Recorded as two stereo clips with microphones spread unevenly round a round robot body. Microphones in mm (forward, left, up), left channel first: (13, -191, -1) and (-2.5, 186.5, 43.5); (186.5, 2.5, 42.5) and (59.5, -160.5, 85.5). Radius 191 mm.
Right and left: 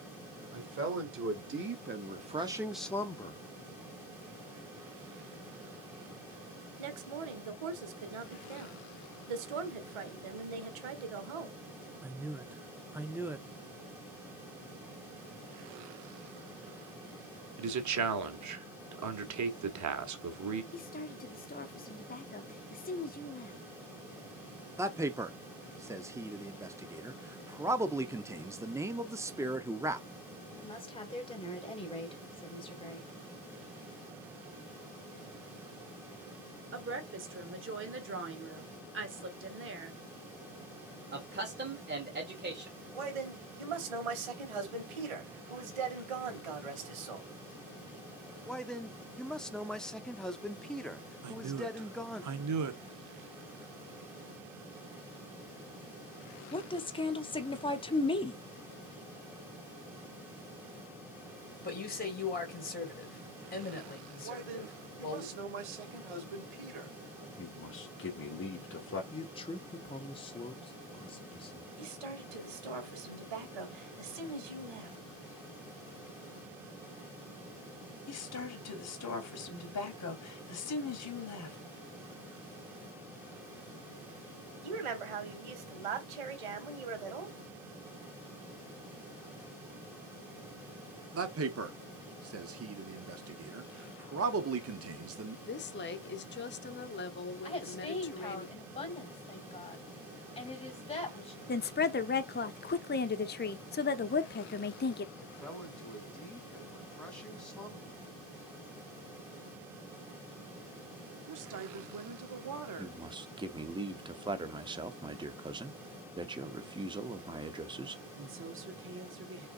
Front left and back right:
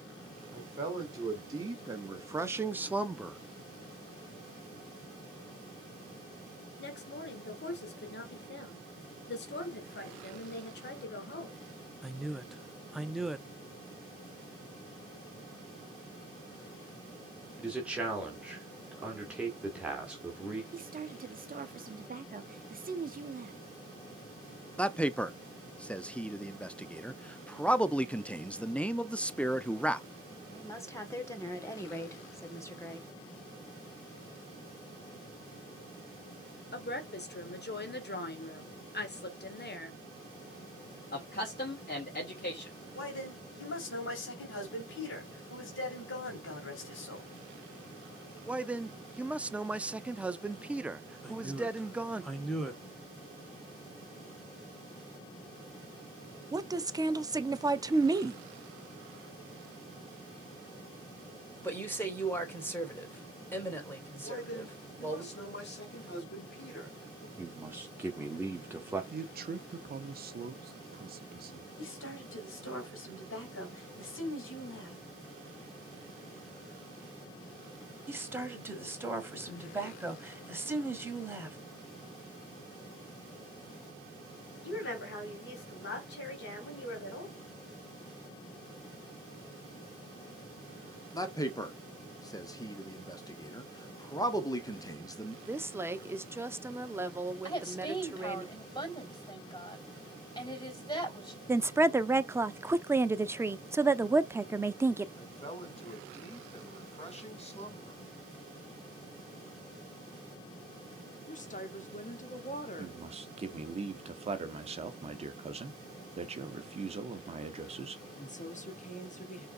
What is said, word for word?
I fell into a deep and refreshing slumber. Next morning, the horses could not be found. The storm had frightened them, and they had tried to go home. I knew it. I knew it. It is a challenge to undertake the task of reading. We started to the store for some tobacco as soon as you left. That paper, says he to the investigator, probably contains the name of the spirit who rapped. They must have their dinner at any rate, said Mister Gray. A breakfast room adjoined the drawing room. I slipped in there. Of custom and education. Why then, you must know my second husband, Peter, who is dead and gone, God rest his soul. Why then, you must know my second husband, Peter, who is dead and gone. I knew it. What does scandal signify to me? But you say you are conservative, eminently conservative. Why then, you well, must know my second husband, Peter. You must give me leave to fly. You tripped upon the slopes of precipice. We started to the store for some tobacco as soon as you left. He started to the store for some tobacco as soon as you left. Do you remember how you used to love cherry jam when you were little? That paper, says he to the investigator, probably contains them. This lake is just on a level with the Mediterranean. In abundance, thank God. And it is that which... Then spread the red cloth quickly under the tree so that the woodpecker may think it... fell into a deep and refreshing slumber. Your stivers went into the water. You must give me leave to flatter myself, my dear cousin, that your refusal of my addresses. And so Sir Kay and Sir Gay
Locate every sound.
0.5 s a man speaking: 150° left, 1.7 m; by 3.4 s 25° right, 1.1 m
6.8 s a woman speaking: 80° left, 1.6 m
12.0 s a man speaking: straight ahead, 0.6 m
17.6 s a man speaking: 140° left, 1.3 m
20.7 s a woman speaking: 105° right, 1.0 m
24.8 s a man speaking: 5° left, 0.6 m
30.5 s a woman speaking: 15° right, 2.5 m
36.7 s a woman speaking: 30° left, 1.9 m
41.1 s a man speaking: 25° left, 2.5 m
43.0 s a man speaking: 80° left, 3 m
48.5 s a man speaking: 20° right, 0.6 m
51.2 s a man speaking: 130° left, 1.0 m
56.5 s a woman speaking: 45° right, 0.8 m
61.6 s a man speaking: 25° right, 3 m
64.2 s a man speaking: 85° left, 3 m
67.4 s a man speaking: 40° right, 1.5 m
69.1 s a man speaking: 135° right, 0.7 m
71.8 s a woman speaking: 70° left, 3 m
78.1 s a woman speaking: 40° right, 3 m
84.6 s a woman speaking: 95° left, 2.5 m
91.1 s a man speaking: 70° left, 1.1 m
95.5 s a woman speaking: 40° right, 1.0 m
97.5 s a woman speaking: 15° right, 3.5 m
101.5 s a woman speaking: 40° right, 0.8 m
105.2 s a man speaking: 5° right, 3 m
111.3 s a woman speaking: 60° left, 1.4 m
112.8 s a man speaking: 175° left, 0.7 m
118.2 s a woman speaking: 35° left, 1.7 m